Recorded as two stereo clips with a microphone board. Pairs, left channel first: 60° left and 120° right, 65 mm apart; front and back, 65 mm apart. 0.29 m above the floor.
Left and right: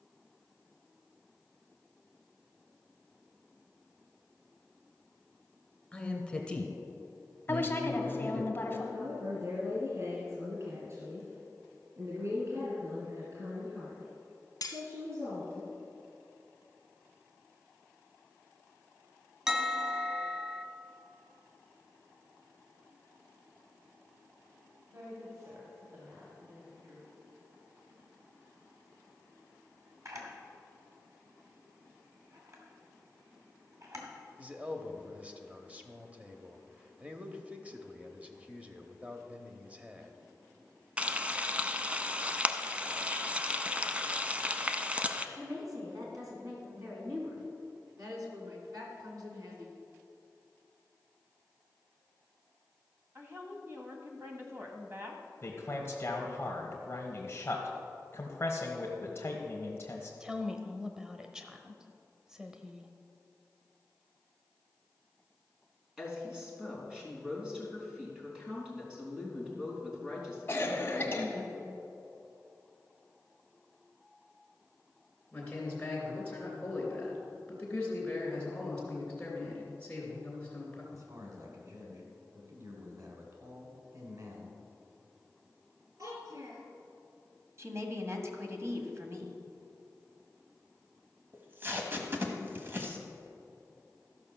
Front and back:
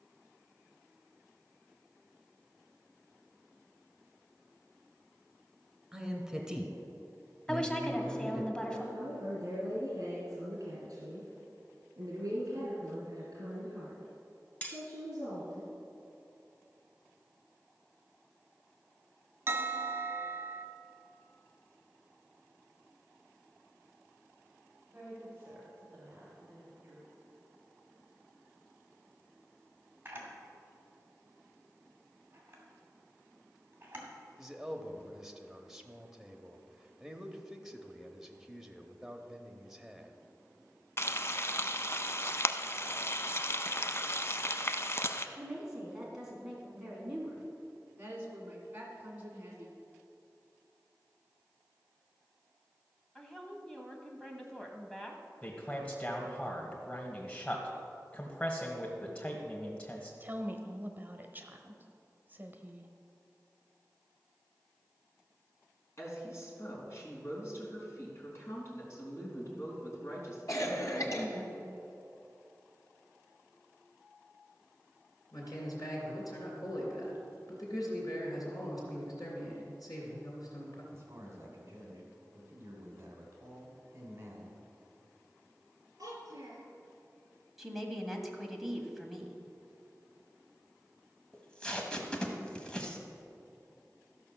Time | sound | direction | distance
5.9 | a man speaking | 110° left | 1.4 m
7.5 | a woman speaking | 65° left | 1.5 m
8.9 | a woman speaking | 155° right | 3.5 m
14.6 | cutlery clinking | 65° left | 1.1 m
19.5 | a bell | 170° left | 1.2 m
24.9 | a woman speaking | 135° right | 2 m
30.1 | a camera shutter | 125° right | 2.5 m
34.4 | a man speaking | 105° right | 0.9 m
41.0 | frying | 50° right | 0.5 m
45.4 | a woman speaking | 100° right | 3.5 m
48.0 | a woman speaking | 120° right | 2.5 m
53.1 | a woman speaking | 80° right | 1.7 m
55.4 | a man speaking | 55° left | 1.5 m
60.2 | a woman speaking | 170° left | 1.0 m
66.0 | a woman speaking | 40° right | 3.5 m
70.5 | a cough | 10° left | 1.8 m
75.3 | a man speaking | 20° right | 3 m
80.9 | a man speaking | 140° right | 2.5 m
86.0 | a child speaking | 150° right | 4.5 m
87.6 | a woman speaking | 95° right | 1.4 m
91.3 | tape being pulled | 70° right | 1.3 m